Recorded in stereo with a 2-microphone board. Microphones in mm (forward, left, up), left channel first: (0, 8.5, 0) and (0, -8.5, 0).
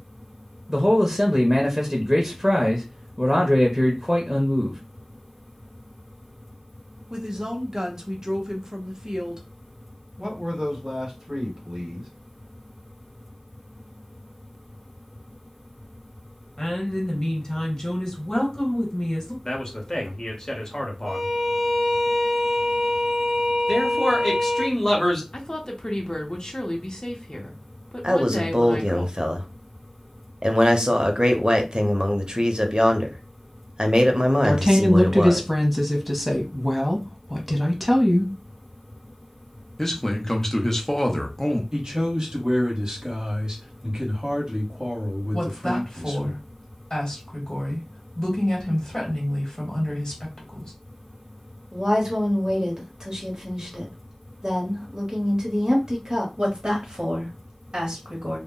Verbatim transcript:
The whole assembly manifested great surprise, but Andre appeared quite unmoved. With his own guns we drove him from the field. What were those last three, please? And in the meantime, Joan is welcome with me as... That was the thing he had set his heart upon. Therefore, extreme lovers... I thought the pretty bird would surely be safe here. But I was a bold young fellow. And when I saw a great white thing among the trees up yonder, I made up my mind to see what it was. D'Artagnan looked at his friends as if to say, well, what did I tell you? His claim comes to his father. Oh, he chose to wear a disguise and can hardly quarrel with the frankness. What's that for? Asked Grigori, looking at him threateningly from under his spectacles. The wise woman waited till she had finished it. Then, looking into the empty cup, what's that for? Asked Grigori.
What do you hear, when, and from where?
0.7 s a man speaking: 25° right (ahead or behind), 0.5 m
7.1 s a woman speaking: 35° right (ahead or behind), 0.7 m
10.2 s a man speaking: 35° right (ahead or behind), 1.3 m
16.6 s a woman speaking: 40° left (ahead or behind), 1.3 m
19.4 s a man speaking: 45° left (ahead or behind), 0.9 m
21.1 s a violin: 5° right (ahead or behind), 1.1 m
23.7 s a man speaking: 20° left (ahead or behind), 0.9 m
25.3 s a woman speaking: 50° left (ahead or behind), 0.6 m
28.0 s a man speaking: 55° right (ahead or behind), 0.6 m
34.4 s a woman speaking: centre (ahead or behind), 0.6 m
39.8 s a man speaking: 25° left (ahead or behind), 0.6 m
41.7 s a man speaking: 45° right (ahead or behind), 1.1 m
45.3 s a woman speaking: 35° left (ahead or behind), 1.2 m
51.7 s a woman speaking: 40° right (ahead or behind), 1.0 m
56.4 s a woman speaking: 55° right (ahead or behind), 0.9 m